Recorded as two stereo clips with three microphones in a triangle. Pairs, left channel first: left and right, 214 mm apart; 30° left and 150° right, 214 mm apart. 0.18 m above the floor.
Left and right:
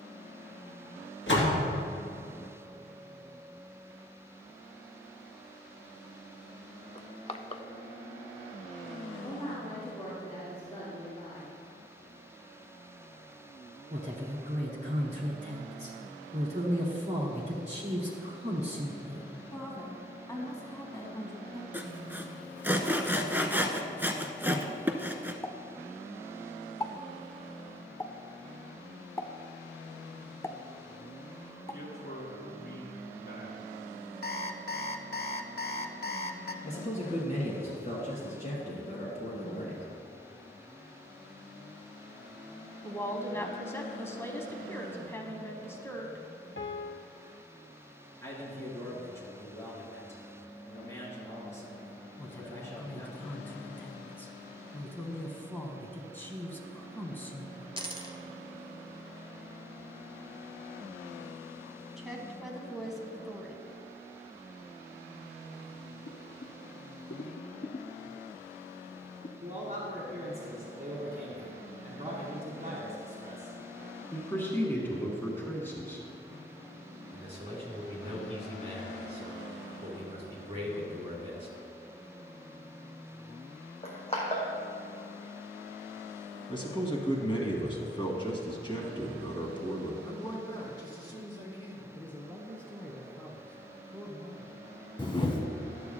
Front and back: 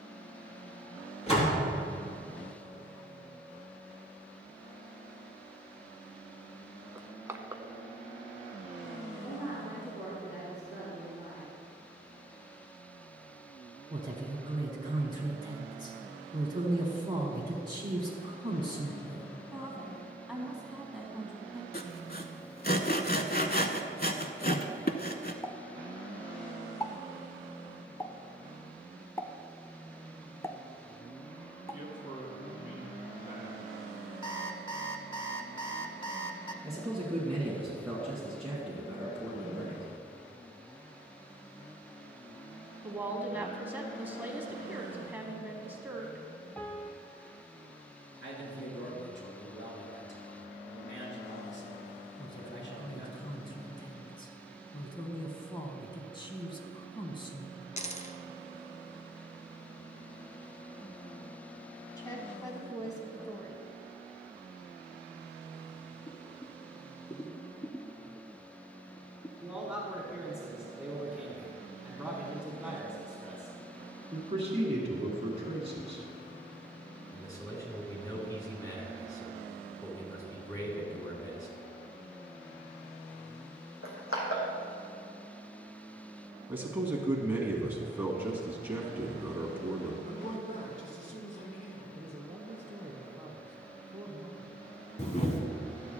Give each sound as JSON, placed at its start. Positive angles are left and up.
{"t": 1.3, "sound": "a door slam", "azimuth_deg": 85, "distance_m": 2.5}
{"t": 7.0, "sound": "crushing", "azimuth_deg": 140, "distance_m": 0.5}
{"t": 9.1, "sound": "a woman speaking", "azimuth_deg": 35, "distance_m": 2.5}
{"t": 13.9, "sound": "a woman speaking", "azimuth_deg": -100, "distance_m": 1.2}
{"t": 19.5, "sound": "a woman speaking", "azimuth_deg": 130, "distance_m": 1.5}
{"t": 21.7, "sound": "sawing", "azimuth_deg": -10, "distance_m": 0.6}
{"t": 25.4, "sound": "a pop", "azimuth_deg": 65, "distance_m": 0.5}
{"t": 31.7, "sound": "a man speaking", "azimuth_deg": 65, "distance_m": 2.5}
{"t": 34.2, "sound": "an alarm clock", "azimuth_deg": 85, "distance_m": 0.6}
{"t": 36.6, "sound": "a man speaking", "azimuth_deg": 120, "distance_m": 1.5}
{"t": 42.8, "sound": "a woman speaking", "azimuth_deg": 145, "distance_m": 1.0}
{"t": 46.6, "sound": "a piano", "azimuth_deg": 115, "distance_m": 0.6}
{"t": 48.2, "sound": "a man speaking", "azimuth_deg": 15, "distance_m": 2.5}
{"t": 52.2, "sound": "a woman speaking", "azimuth_deg": 25, "distance_m": 1.0}
{"t": 57.8, "sound": "a dropped coin", "azimuth_deg": -25, "distance_m": 0.8}
{"t": 62.0, "sound": "a woman speaking", "azimuth_deg": -5, "distance_m": 1.1}
{"t": 66.1, "sound": "boiling", "azimuth_deg": 90, "distance_m": 0.6}
{"t": 69.4, "sound": "a man speaking", "azimuth_deg": -65, "distance_m": 1.4}
{"t": 74.1, "sound": "a man speaking", "azimuth_deg": 165, "distance_m": 1.8}
{"t": 77.1, "sound": "a man speaking", "azimuth_deg": -40, "distance_m": 2.0}
{"t": 83.8, "sound": "crushing", "azimuth_deg": 30, "distance_m": 2.5}
{"t": 86.5, "sound": "a man speaking", "azimuth_deg": 135, "distance_m": 1.6}
{"t": 90.0, "sound": "a man speaking", "azimuth_deg": 35, "distance_m": 1.8}
{"t": 92.0, "sound": "a man speaking", "azimuth_deg": 155, "distance_m": 1.0}
{"t": 95.0, "sound": "a camera shutter", "azimuth_deg": 45, "distance_m": 1.0}